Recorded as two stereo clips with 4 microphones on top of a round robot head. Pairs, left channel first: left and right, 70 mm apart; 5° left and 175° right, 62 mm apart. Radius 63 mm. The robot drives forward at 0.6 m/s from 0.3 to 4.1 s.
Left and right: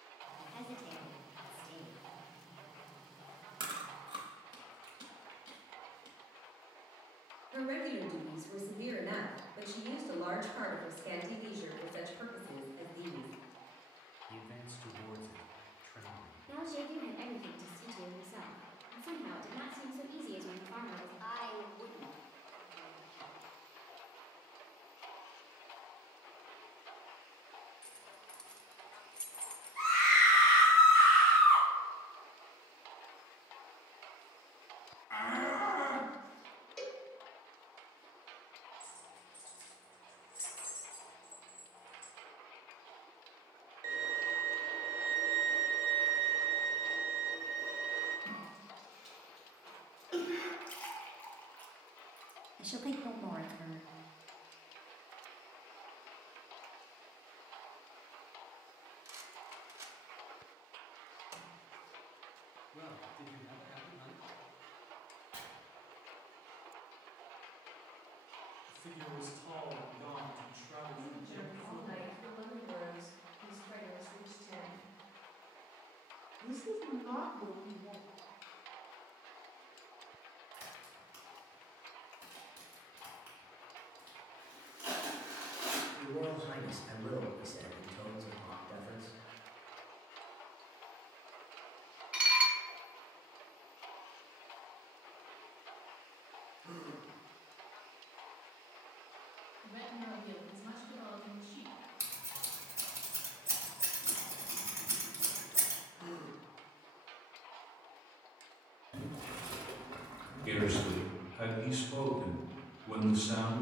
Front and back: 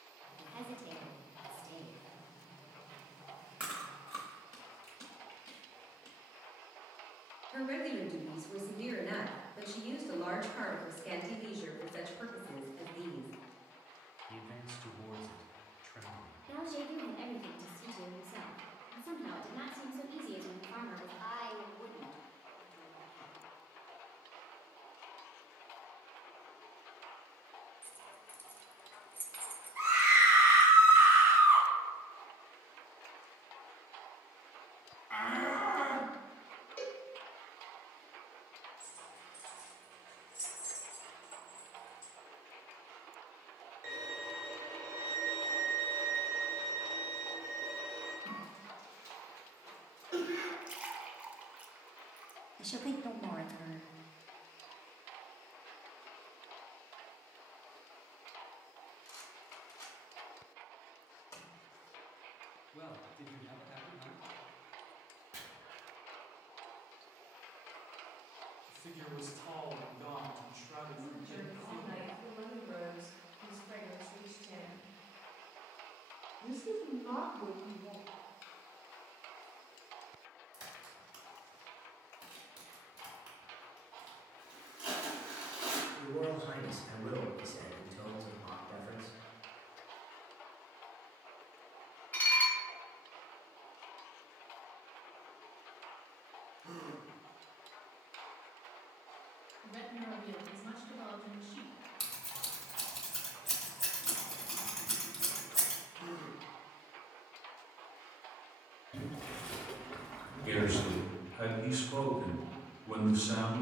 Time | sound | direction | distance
0.4 | a woman speaking | 145° left | 0.7 m
3.6 | chewing | 100° right | 0.6 m
7.5 | a woman speaking | 95° right | 1.3 m
14.3 | a man speaking | 60° left | 0.7 m
16.5 | a woman speaking | 125° right | 1.2 m
21.2 | a woman speaking | 55° left | 0.7 m
27.8 | keys jangling | 20° left | 0.6 m
29.8 | a scream | 165° left | 1.9 m
35.1 | a shout | 55° left | 0.8 m
36.8 | a cowbell | 15° left | 0.9 m
38.8 | keys jangling | 160° right | 1.9 m
43.8 | a violin | 130° right | 0.7 m
48.2 | a cough | 175° right | 1.5 m
50.6 | a splash | 135° left | 0.6 m
52.6 | a woman speaking | 60° right | 0.6 m
59.0 | a rattle | 40° right | 0.5 m
62.7 | a man speaking | 45° left | 0.9 m
65.3 | chopping | 145° right | 1.0 m
68.7 | a man speaking | 145° right | 1.1 m
70.9 | a woman speaking | 160° left | 1.1 m
76.4 | a woman speaking | 95° right | 1.0 m
80.5 | a crack | 150° right | 1.6 m
86.0 | a man speaking | 175° right | 1.8 m
92.1 | dishes clattering | 25° right | 0.6 m
96.6 | a gasp | 155° right | 0.5 m
99.6 | a woman speaking | 105° right | 1.6 m
102.0 | scissors | 80° right | 1.3 m
105.9 | a gasp | 170° right | 0.8 m
108.9 | boiling | 70° right | 0.9 m
110.5 | a man speaking | 165° right | 1.7 m